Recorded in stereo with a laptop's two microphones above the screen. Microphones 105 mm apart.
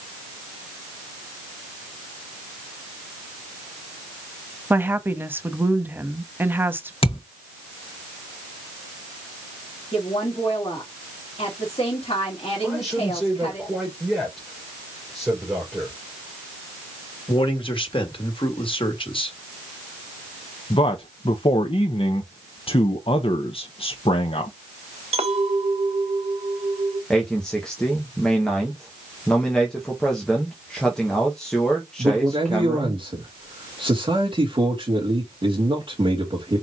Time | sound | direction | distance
4.7 | a woman speaking | 20° right (ahead or behind) | 1.0 m
7.0 | a thud | 60° left (ahead or behind) | 1.2 m
9.9 | a woman speaking | 60° left (ahead or behind) | 1.8 m
12.6 | a man speaking | 5° right (ahead or behind) | 3 m
17.3 | a man speaking | 55° left (ahead or behind) | 1.5 m
20.7 | a man speaking | 60° left (ahead or behind) | 0.7 m
25.1 | a clink | 80° right | 1.4 m
27.1 | a man speaking | 5° left (ahead or behind) | 1.0 m
32.0 | a man speaking | 50° right (ahead or behind) | 1.6 m